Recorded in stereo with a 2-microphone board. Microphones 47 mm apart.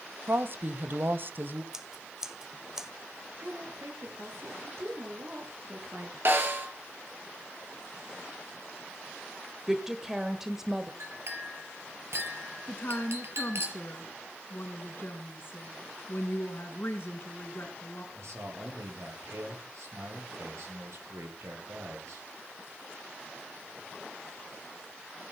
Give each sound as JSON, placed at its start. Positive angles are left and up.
{"t": 0.3, "sound": "a woman speaking", "side_deg": -50, "distance_m": 1.3}
{"t": 1.7, "sound": "scissors", "side_deg": -10, "distance_m": 1.6}
{"t": 3.4, "sound": "a woman speaking", "side_deg": -70, "distance_m": 5.0}
{"t": 6.2, "sound": "a snare drum", "side_deg": -50, "distance_m": 4.5}
{"t": 9.7, "sound": "a woman speaking", "side_deg": -10, "distance_m": 1.5}
{"t": 11.0, "sound": "a clink", "side_deg": -65, "distance_m": 5.0}
{"t": 12.7, "sound": "a woman speaking", "side_deg": 45, "distance_m": 4.0}
{"t": 18.1, "sound": "a man speaking", "side_deg": -80, "distance_m": 8.5}